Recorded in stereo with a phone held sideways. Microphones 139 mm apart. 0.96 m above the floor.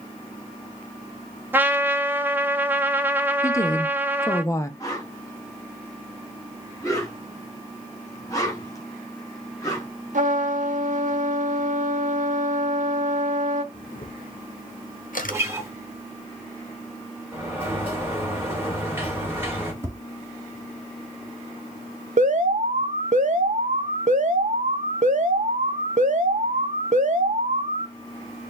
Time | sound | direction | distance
1.5 | a trumpet | 15° right (ahead or behind) | 0.6 m
3.4 | a woman speaking | 20° left (ahead or behind) | 0.8 m
4.8 | a whoosh | 25° left (ahead or behind) | 1.4 m
10.1 | a trumpet | 70° right (ahead or behind) | 0.9 m
13.7 | a camera shutter | 80° left | 0.7 m
15.2 | a guitar | 20° right (ahead or behind) | 1.5 m
17.3 | a sliding door | 15° right (ahead or behind) | 2 m
19.8 | tapping | 15° right (ahead or behind) | 2.5 m
22.2 | an alarm | 65° right (ahead or behind) | 0.6 m